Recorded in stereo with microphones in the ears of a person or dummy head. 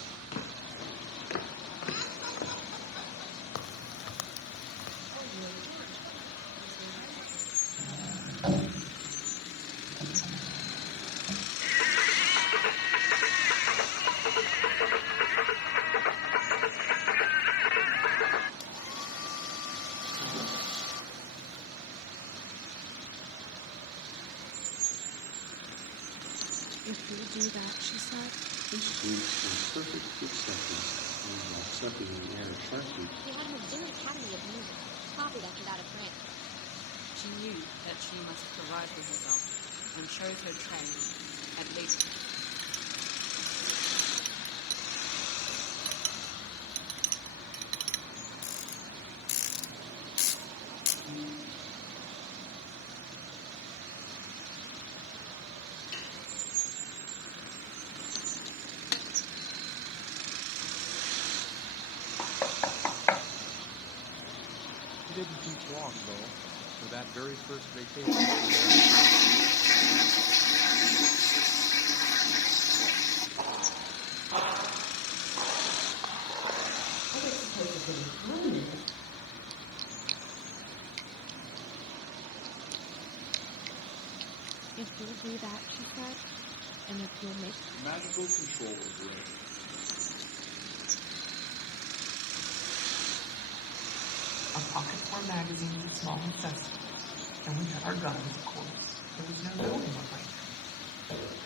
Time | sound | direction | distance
0.3 | footsteps | 40° left (ahead or behind) | 3.5 m
1.8 | laughter | 70° left (ahead or behind) | 9.5 m
3.5 | a crack | 65° left (ahead or behind) | 1.6 m
5.1 | a woman speaking | 50° right (ahead or behind) | 5 m
7.8 | a sliding door | 20° right (ahead or behind) | 7 m
11.6 | singing | 60° left (ahead or behind) | 0.7 m
18.6 | a hair dryer | 70° left (ahead or behind) | 2.0 m
20.0 | a splash | 20° right (ahead or behind) | 6 m
26.9 | a woman speaking | 50° right (ahead or behind) | 0.9 m
28.7 | a man speaking | 45° right (ahead or behind) | 3 m
33.2 | a woman speaking | 25° right (ahead or behind) | 0.8 m
37.2 | a woman speaking | 90° left | 1.3 m
42.0 | a clink | 65° right (ahead or behind) | 0.6 m
48.4 | a rattle | 60° left (ahead or behind) | 2 m
51.0 | a piano | 20° right (ahead or behind) | 7 m
55.9 | dishes clattering | 15° left (ahead or behind) | 8.5 m
58.9 | a snare drum | 55° left (ahead or behind) | 1.3 m
62.2 | knocking | 15° left (ahead or behind) | 0.6 m
65.1 | a man speaking | 5° left (ahead or behind) | 0.7 m
68.0 | a toilet flushing | 15° left (ahead or behind) | 1.0 m
73.4 | footsteps | 45° right (ahead or behind) | 4 m
77.1 | a woman speaking | 85° left | 5 m
78.9 | a splash | 50° right (ahead or behind) | 1.9 m
84.8 | a woman speaking | 10° left (ahead or behind) | 0.8 m
87.7 | a man speaking | 40° left (ahead or behind) | 3 m
94.5 | a woman speaking | 15° left (ahead or behind) | 6.5 m
99.6 | tapping | 35° left (ahead or behind) | 8 m